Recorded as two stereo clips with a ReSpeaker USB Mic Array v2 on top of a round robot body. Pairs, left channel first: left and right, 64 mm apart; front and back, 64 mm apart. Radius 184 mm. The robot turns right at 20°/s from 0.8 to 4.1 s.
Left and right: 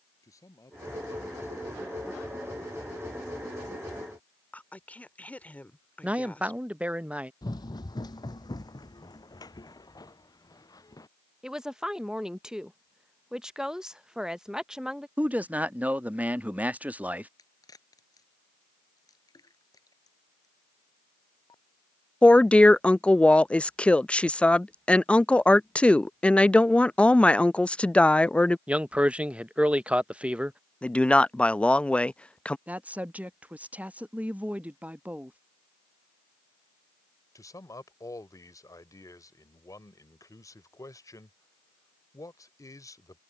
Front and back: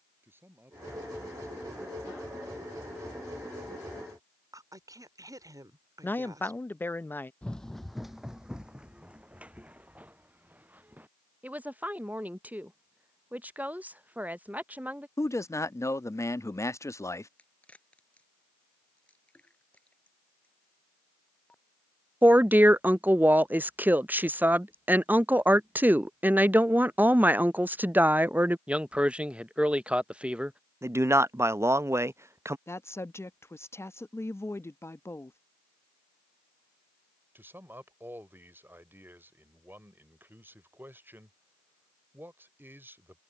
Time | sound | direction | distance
0.2 | a man speaking | 125° left | ?
4.5 | a woman speaking | 155° left | ?
6.0 | a man speaking | 35° right | ?
7.4 | running footsteps | 75° left | ?
11.4 | a woman speaking | 155° right | ?
15.2 | a man speaking | 30° right | ?
17.4 | a crack | 70° left | ?
22.2 | a woman speaking | 145° left | ?
28.7 | a man speaking | 130° right | ?
30.8 | a man speaking | 155° left | ?
32.7 | a woman speaking | 30° right | ?
37.4 | a man speaking | 120° left | ?